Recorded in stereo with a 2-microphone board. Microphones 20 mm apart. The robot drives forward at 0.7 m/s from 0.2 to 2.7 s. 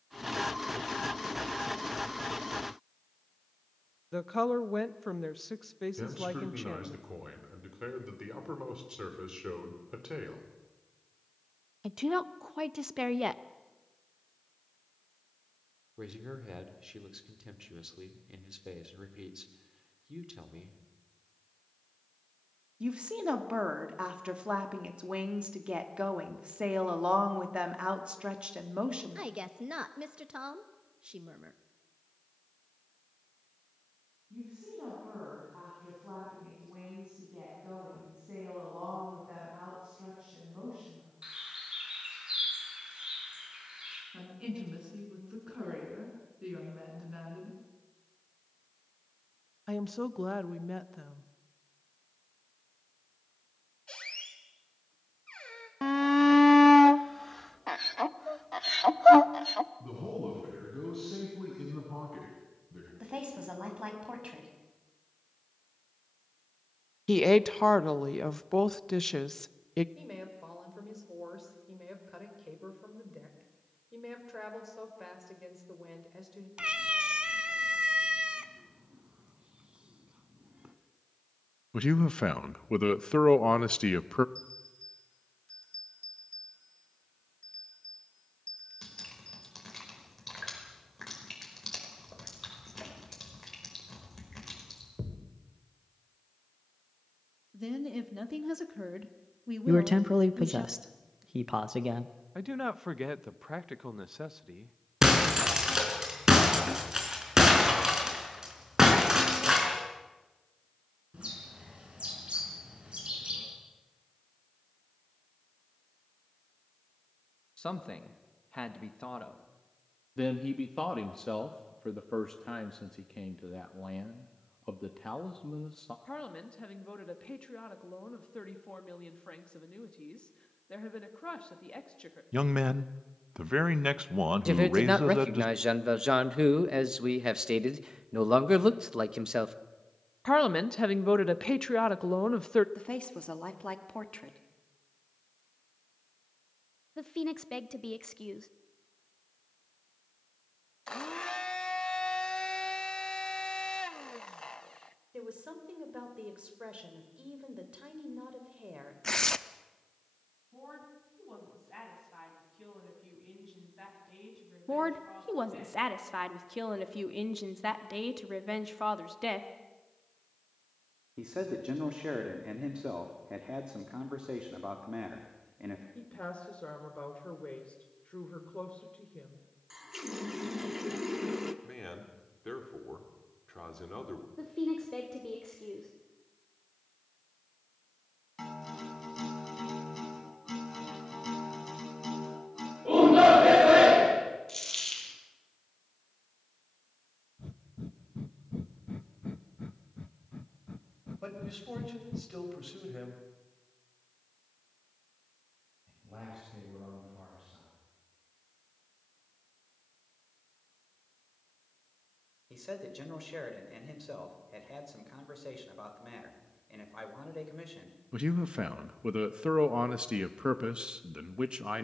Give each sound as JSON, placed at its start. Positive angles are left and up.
{"t": 4.1, "sound": "a woman speaking", "side_deg": 10, "distance_m": 0.8}
{"t": 6.0, "sound": "a man speaking", "side_deg": -35, "distance_m": 3.5}
{"t": 11.8, "sound": "a woman speaking", "side_deg": -25, "distance_m": 0.8}
{"t": 16.0, "sound": "a man speaking", "side_deg": -30, "distance_m": 2.5}
{"t": 22.8, "sound": "a woman speaking", "side_deg": -60, "distance_m": 2.0}
{"t": 29.1, "sound": "a woman speaking", "side_deg": -50, "distance_m": 0.8}
{"t": 34.3, "sound": "a woman speaking", "side_deg": -55, "distance_m": 9.5}
{"t": 41.2, "sound": "a bird", "side_deg": -50, "distance_m": 8.5}
{"t": 44.1, "sound": "a woman speaking", "side_deg": -45, "distance_m": 9.0}
{"t": 49.7, "sound": "a woman speaking", "side_deg": 10, "distance_m": 0.9}
{"t": 53.9, "sound": "a squeak", "side_deg": 50, "distance_m": 2.5}
{"t": 55.8, "sound": "a shout", "side_deg": 10, "distance_m": 0.7}
{"t": 59.8, "sound": "a man speaking", "side_deg": 5, "distance_m": 6.5}
{"t": 63.0, "sound": "a woman speaking", "side_deg": -65, "distance_m": 5.5}
{"t": 67.1, "sound": "a woman speaking", "side_deg": 20, "distance_m": 0.7}
{"t": 70.0, "sound": "a woman speaking", "side_deg": -10, "distance_m": 4.0}
{"t": 76.6, "sound": "a cat meowing", "side_deg": -60, "distance_m": 1.4}
{"t": 81.7, "sound": "a man speaking", "side_deg": 50, "distance_m": 0.5}
{"t": 84.3, "sound": "a bell", "side_deg": 50, "distance_m": 4.5}
{"t": 88.8, "sound": "dripping", "side_deg": 10, "distance_m": 5.0}
{"t": 95.0, "sound": "a thud", "side_deg": -50, "distance_m": 1.7}
{"t": 97.5, "sound": "a woman speaking", "side_deg": -20, "distance_m": 1.4}
{"t": 99.7, "sound": "a man speaking", "side_deg": -25, "distance_m": 0.8}
{"t": 102.3, "sound": "a man speaking", "side_deg": -20, "distance_m": 0.6}
{"t": 105.0, "sound": "breaking glass", "side_deg": -30, "distance_m": 5.0}
{"t": 111.1, "sound": "a bird", "side_deg": -60, "distance_m": 7.0}
{"t": 117.6, "sound": "a man speaking", "side_deg": 50, "distance_m": 1.3}
{"t": 120.2, "sound": "a man speaking", "side_deg": 20, "distance_m": 1.1}
{"t": 126.0, "sound": "a woman speaking", "side_deg": 60, "distance_m": 1.7}
{"t": 132.3, "sound": "a man speaking", "side_deg": -40, "distance_m": 0.8}
{"t": 134.4, "sound": "a man speaking", "side_deg": -30, "distance_m": 0.8}
{"t": 140.2, "sound": "a woman speaking", "side_deg": 35, "distance_m": 0.7}
{"t": 142.8, "sound": "a woman speaking", "side_deg": 70, "distance_m": 1.6}
{"t": 147.0, "sound": "a woman speaking", "side_deg": 35, "distance_m": 0.7}
{"t": 150.9, "sound": "a blender", "side_deg": 45, "distance_m": 0.8}
{"t": 155.1, "sound": "a woman speaking", "side_deg": -70, "distance_m": 3.5}
{"t": 159.0, "sound": "tearing paper", "side_deg": 30, "distance_m": 0.7}
{"t": 160.5, "sound": "a woman speaking", "side_deg": -5, "distance_m": 8.0}
{"t": 164.7, "sound": "a woman speaking", "side_deg": -5, "distance_m": 1.3}
{"t": 171.2, "sound": "a man speaking", "side_deg": -50, "distance_m": 1.9}
{"t": 175.9, "sound": "a woman speaking", "side_deg": 75, "distance_m": 2.5}
{"t": 179.7, "sound": "a running tap", "side_deg": -15, "distance_m": 1.2}
{"t": 181.6, "sound": "a man speaking", "side_deg": 20, "distance_m": 3.0}
{"t": 184.4, "sound": "a woman speaking", "side_deg": 20, "distance_m": 2.5}
{"t": 188.4, "sound": "a guitar", "side_deg": 10, "distance_m": 9.0}
{"t": 192.8, "sound": "a shout", "side_deg": -45, "distance_m": 2.5}
{"t": 194.5, "sound": "a dropped coin", "side_deg": 20, "distance_m": 3.5}
{"t": 197.4, "sound": "breathing", "side_deg": 60, "distance_m": 0.8}
{"t": 201.2, "sound": "a man speaking", "side_deg": 0, "distance_m": 5.0}
{"t": 205.9, "sound": "a man speaking", "side_deg": -30, "distance_m": 6.5}
{"t": 212.5, "sound": "a man speaking", "side_deg": -5, "distance_m": 4.0}
{"t": 218.1, "sound": "a man speaking", "side_deg": -50, "distance_m": 0.9}